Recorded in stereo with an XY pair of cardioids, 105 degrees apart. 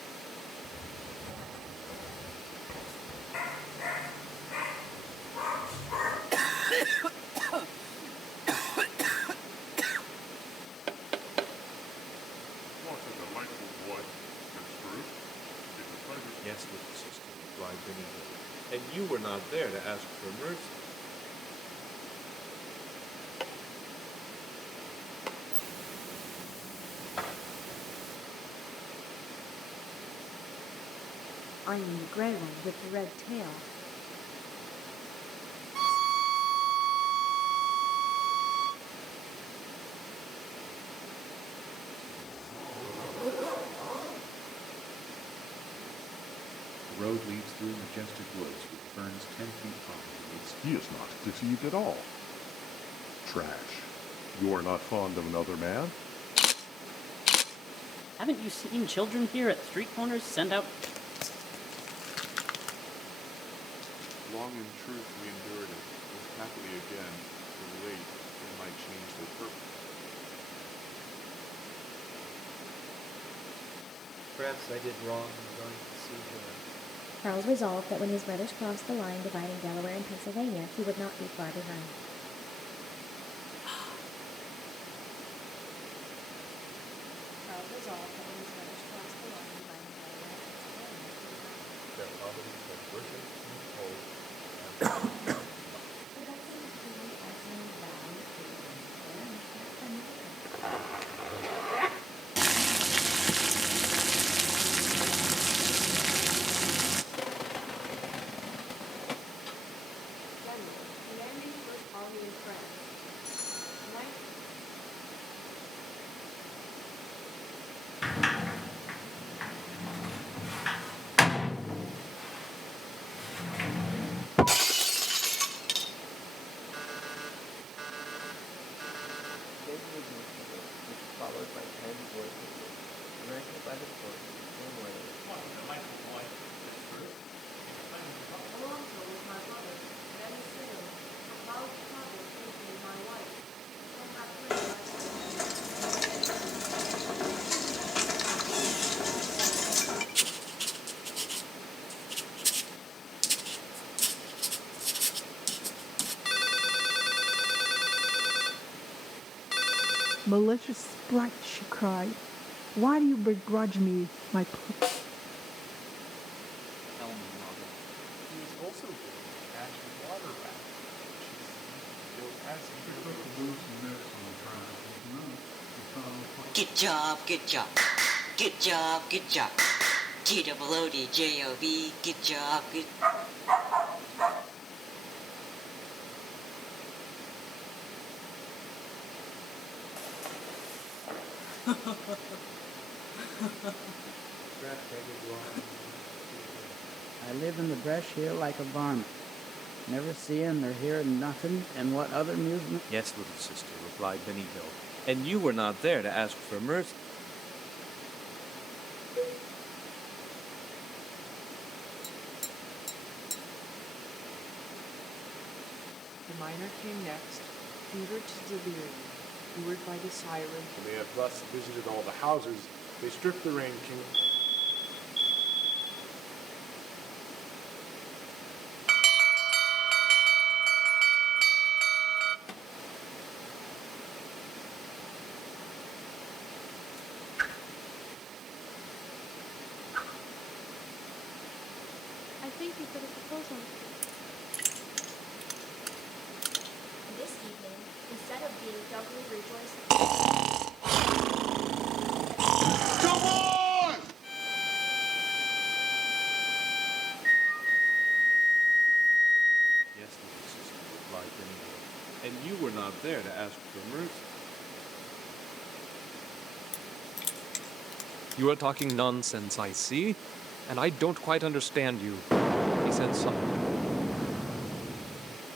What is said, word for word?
Yes, little sister, replied Benito, and you were not there to ask for mercy. I am the gray one with the red tail. The road leads through majestic woods with ferns ten feet high. He is not deceived at all. Trash. You are not fond of another man? Haven't you seen children here at street corners send out... Long in truth we endured it, if happily again, for late, they might change their purpose. Perhaps I did wrong in going to see her. Charles resolved that when his brothers crossed the line dividing Delaware and Pennsylvania, he would not be far behind. Charles resolved that when his brothers crossed the line dividing Delaware and Pennsylvania, he would not be far behind. Their poverty was worship and cold. Followed by ten voices, directed by the court in the same way. What, the Michael boy? That's true. Alonso was my brother, and he sailed from South Chicago to be my wife. From that place, Malicious sprite, she cried. Why do you begrudge me my pl- Tell me, mother. He is also good at water rat. As he could lose the mix on the Good job, good job. Good job, good job. G O O D J O B, good job, good I live in the brush here like a varmint, never seeing or hearing nothing, and what other amusement? Yes, little sister, replied Benito, and you were not there to ask for mercy. The miner came next, fever to delirium, lured by the siren. When they had thus visited all the houses, they stripped the Rain King. I thank you for the proposal. This evening, instead of being doubly rejoicing. Come on! Yes, little sister, replied Benito, and you were not there to ask for mercy. You are talking nonsense, I see, and I don't quite understand you. He said something.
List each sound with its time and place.
0.6 s writing: 45° left, 9 m
3.3 s a dog barking: 70° left, 5.5 m
6.3 s a cough: 35° right, 1.1 m
10.9 s knocking: 40° right, 1.6 m
12.8 s a man speaking: 35° left, 4.5 m
16.4 s a man speaking: 5° right, 2.5 m
23.4 s chopping: 20° left, 3.5 m
25.5 s a hiss: 55° right, 1.7 m
27.2 s a door slam: 40° left, 7 m
31.7 s a woman speaking: 70° left, 1.0 m
35.8 s a violin: 70° right, 1.2 m
42.1 s a zipper: 5° left, 6 m
46.9 s a man speaking: 35° right, 2.5 m
50.6 s a man speaking: 65° left, 0.7 m
56.4 s a camera shutter: 65° left, 0.9 m
58.2 s a man speaking: 15° left, 1.3 m
60.8 s tearing paper: 55° left, 1.0 m
64.2 s a man speaking: 5° left, 1.6 m
74.4 s a man speaking: 10° right, 2 m
77.2 s a woman speaking: 30° left, 1.2 m
83.6 s whispering: 50° left, 1.7 m
87.5 s a woman speaking: 15° left, 5.5 m
92.0 s a man speaking: 30° right, 4.5 m
94.8 s a cough: 35° right, 0.6 m
96.2 s a woman speaking: 15° left, 7.5 m
100.5 s a zipper: 5° left, 3 m
102.4 s boiling: 10° right, 1.4 m
107.1 s a rattle: 35° left, 0.8 m
110.4 s a woman speaking: 65° left, 7.5 m
113.2 s a bell: 50° left, 9 m
118.0 s a sliding door: 20° left, 0.6 m
124.4 s breaking glass: 15° left, 3 m
126.7 s an alarm clock: 10° right, 5 m
129.7 s a man speaking: 30° left, 3.5 m
135.2 s a man speaking: 55° left, 9 m
138.5 s a woman speaking: 30° left, 10 m
144.5 s knocking: 40° left, 2 m
150.2 s writing: straight ahead, 0.9 m
156.2 s a ringtone: 30° left, 2 m
160.3 s a woman speaking: 5° left, 0.5 m
164.8 s a snare drum: 65° left, 1.4 m
167.0 s a man speaking: 15° left, 2 m
168.3 s a man speaking: 15° right, 4 m
172.7 s a man speaking: 35° left, 8.5 m
176.6 s singing: 25° right, 0.9 m
183.0 s a dog barking: 25° right, 4.5 m
190.0 s footsteps: 50° left, 9.5 m
191.7 s laughter: 70° left, 1.6 m
194.6 s a man speaking: 15° left, 3.5 m
197.2 s a man speaking: 35° right, 0.6 m
202.9 s a man speaking: 20° right, 0.7 m
209.2 s a cowbell: 25° left, 3 m
212.0 s tapping: straight ahead, 1.2 m
216.3 s a woman speaking: 5° right, 2 m
220.8 s a man speaking: 70° right, 1.6 m
224.1 s a fire alarm: 10° right, 2.5 m
228.9 s an alarm: 60° right, 1.0 m
232.5 s a microwave: 40° left, 3 m
237.4 s a whoosh: 15° right, 8.5 m
242.4 s a woman speaking: 25° left, 1.2 m
244.0 s crushing: 25° right, 5 m
247.1 s a woman speaking: straight ahead, 9.5 m
249.9 s snoring: 70° right, 0.6 m
252.6 s a shout: 65° right, 1.1 m
254.2 s a violin: 25° left, 1.2 m
257.2 s a flute: straight ahead, 0.8 m
259.9 s a man speaking: 50° right, 1.3 m
266.7 s crushing: 65° left, 1.9 m
268.4 s a man speaking: 50° right, 0.5 m
272.3 s an explosion: straight ahead, 0.5 m